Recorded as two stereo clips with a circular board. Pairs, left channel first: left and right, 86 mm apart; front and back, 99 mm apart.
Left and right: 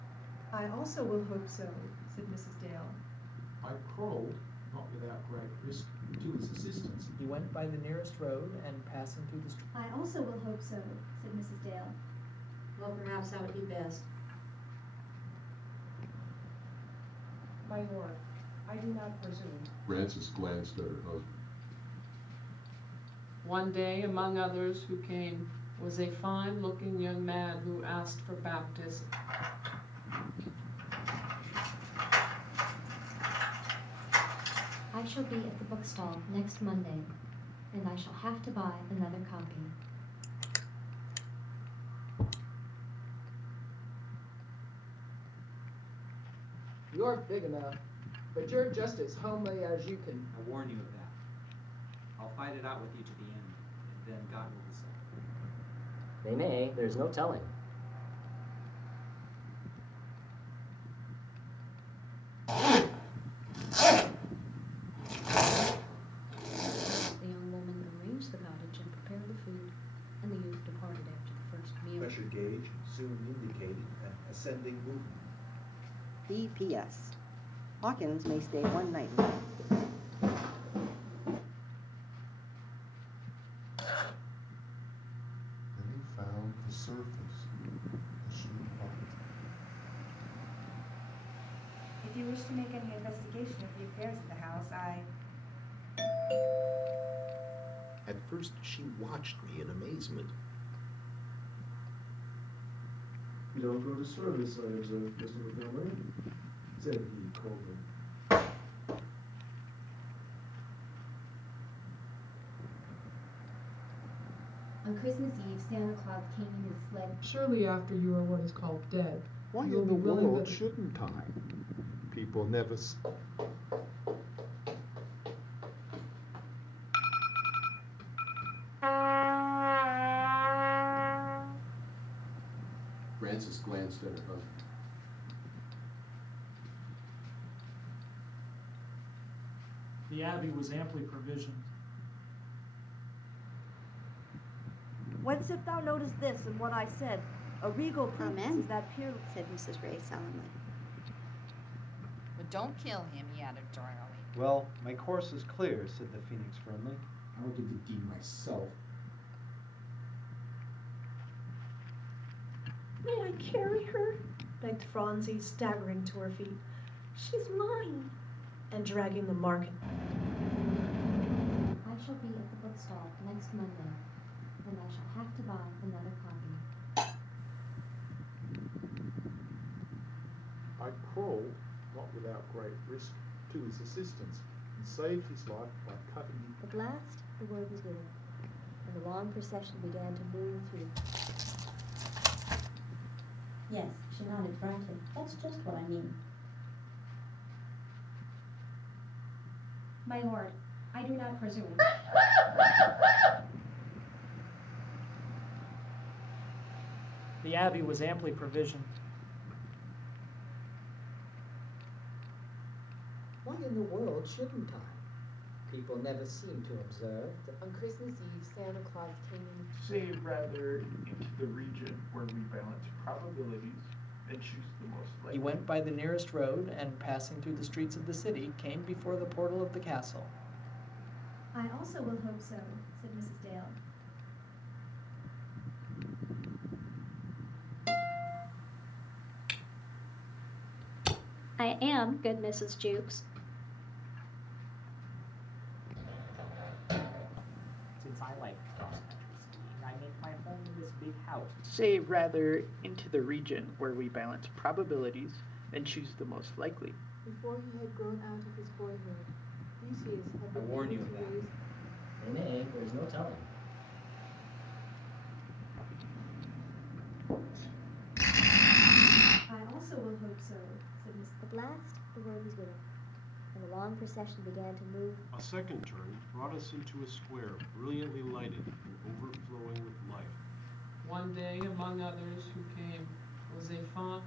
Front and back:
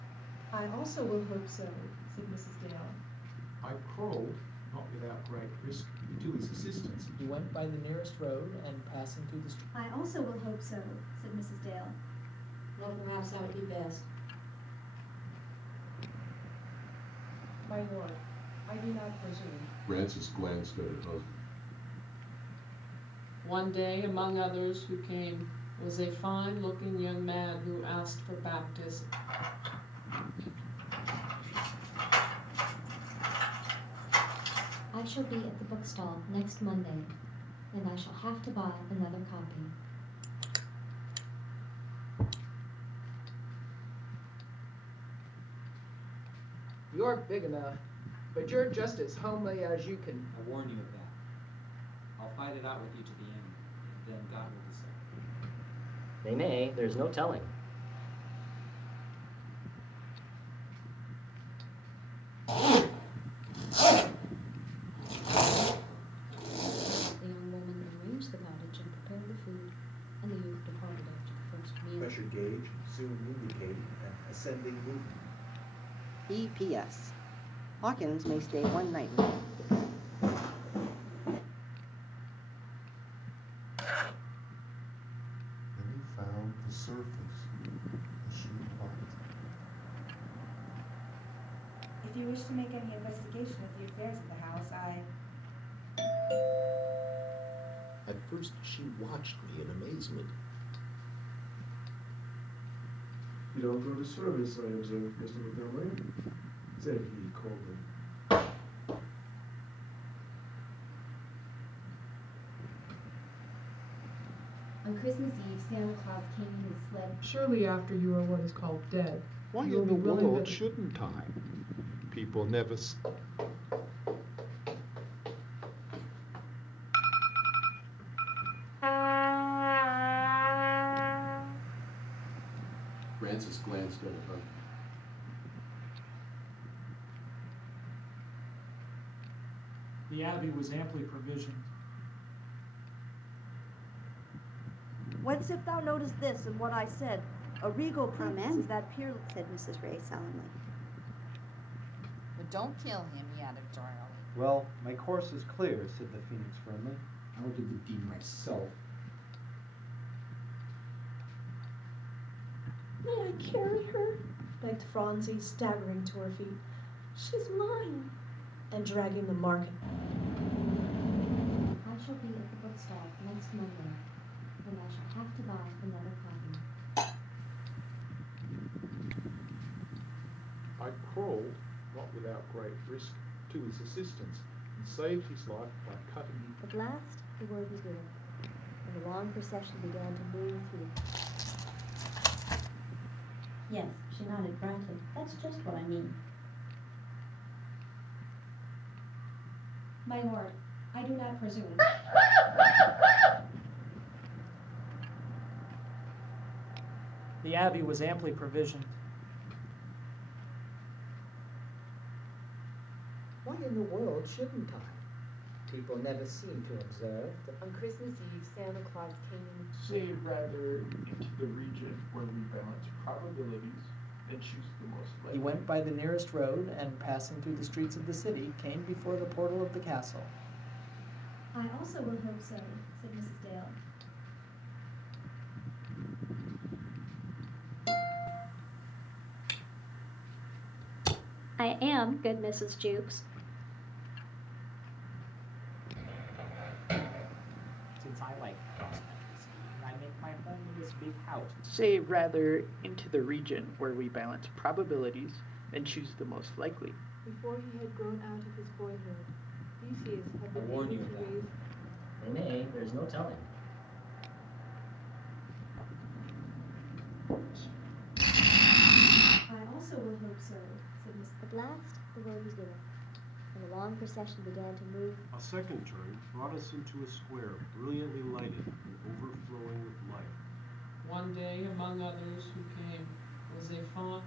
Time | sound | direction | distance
0.5 | a woman speaking | 45° left | 2 m
3.6 | a man speaking | 85° right | 3.5 m
7.2 | a man speaking | 30° left | 2 m
9.7 | a woman speaking | 70° right | 3.5 m
12.8 | a woman speaking | 5° left | 5 m
17.6 | a woman speaking | 55° right | 2.5 m
19.9 | a man speaking | 55° right | 4 m
23.4 | a woman speaking | 20° right | 3 m
29.1 | keys jangling | 45° right | 3.5 m
34.9 | a woman speaking | 15° right | 2.5 m
40.2 | crushing | 140° left | 0.6 m
42.2 | a thud | 70° left | 0.5 m
46.9 | a woman speaking | 95° right | 1.6 m
50.3 | a man speaking | 25° right | 4 m
56.2 | a man speaking | 105° right | 1.2 m
62.5 | a zipper | 5° left | 2.5 m
67.2 | a woman speaking | 10° left | 2.5 m
72.0 | a man speaking | 60° right | 6 m
76.3 | a man speaking | 95° right | 0.7 m
78.2 | footsteps | 15° right | 1.4 m
83.8 | a zipper | 80° left | 1.9 m
85.8 | a man speaking | 50° left | 2.5 m
92.0 | a woman speaking | 15° right | 4 m
96.0 | a doorbell | 35° right | 2.5 m
98.1 | a man speaking | 10° right | 1.4 m
103.5 | a man speaking | 80° right | 4.5 m
108.3 | a door slam | 35° right | 4.5 m
114.8 | a woman speaking | 60° right | 5.5 m
117.2 | a woman speaking | 120° right | 1.9 m
119.5 | a man speaking | 95° left | 0.8 m
123.0 | footsteps | 85° right | 4.5 m
126.9 | an alarm | 55° left | 1.7 m
128.8 | a trumpet | 50° right | 1.1 m
133.2 | a man speaking | 60° right | 5.5 m
140.1 | a man speaking | 50° right | 3.5 m
145.2 | a woman speaking | 45° left | 0.8 m
148.2 | a woman speaking | 170° left | 0.7 m
152.4 | a woman speaking | 175° right | 0.8 m
154.3 | a man speaking | 175° left | 1.0 m
157.3 | a man speaking | 105° right | 3 m
163.0 | a woman speaking | 15° left | 1.9 m
169.8 | a sliding door | straight ahead | 0.5 m
171.8 | a woman speaking | 25° left | 2 m
177.0 | breaking glass | 55° right | 4 m
180.8 | a man speaking | 110° right | 1.0 m
186.6 | a woman speaking | 60° right | 1.1 m
191.0 | sawing | 50° right | 0.5 m
193.7 | a woman speaking | 110° right | 2 m
200.1 | a woman speaking | 20° right | 2.5 m
201.8 | a scream | 70° right | 2.5 m
207.4 | a man speaking | 135° left | 0.8 m
213.4 | a man speaking | 55° left | 2 m
217.6 | a woman speaking | 65° left | 2 m
219.7 | a man speaking | 15° left | 4 m
225.3 | a man speaking | 175° left | 0.8 m
231.5 | a woman speaking | 35° right | 3 m
237.9 | a guitar | 15° right | 1.5 m
239.5 | a camera shutter | 15° right | 1.6 m
241.6 | a woman speaking | 145° left | 0.7 m
246.0 | a cupboard door | 110° right | 1.6 m
248.0 | a man speaking | 120° left | 1.4 m
251.6 | a man speaking | 125° right | 0.7 m
257.2 | a woman speaking | 70° left | 1.5 m
260.6 | a man speaking | 10° right | 2.5 m
262.2 | a man speaking | 85° right | 4.5 m
265.8 | writing | 30° left | 3 m
269.5 | a woman speaking | 25° right | 3.5 m
271.4 | a woman speaking | 40° left | 1.2 m
275.3 | a man speaking | 165° left | 1.1 m
281.0 | a woman speaking | 15° right | 4 m